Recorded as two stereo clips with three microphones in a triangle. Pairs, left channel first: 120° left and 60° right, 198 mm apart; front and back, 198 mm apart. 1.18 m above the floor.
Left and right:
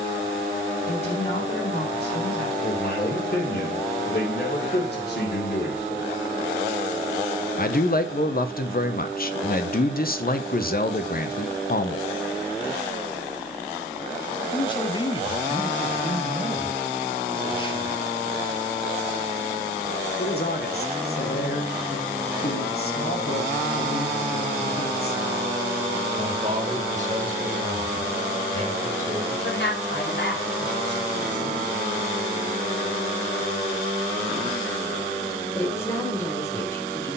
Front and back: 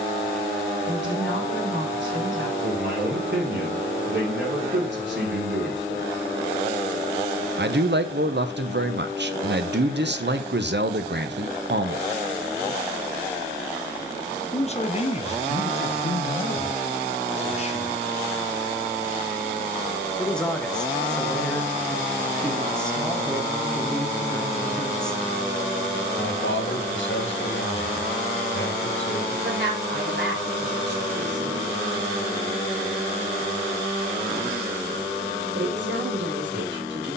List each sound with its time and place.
0.9 s a woman speaking: 155° left, 4 m
2.6 s a man speaking: 155° left, 3.5 m
7.6 s a man speaking: 160° left, 0.7 m
14.5 s a man speaking: 55° left, 0.9 m
20.2 s a man speaking: 85° left, 1.1 m
26.2 s a man speaking: 10° right, 1.9 m
29.4 s a woman speaking: 150° left, 2.5 m
35.5 s a woman speaking: 165° right, 2.5 m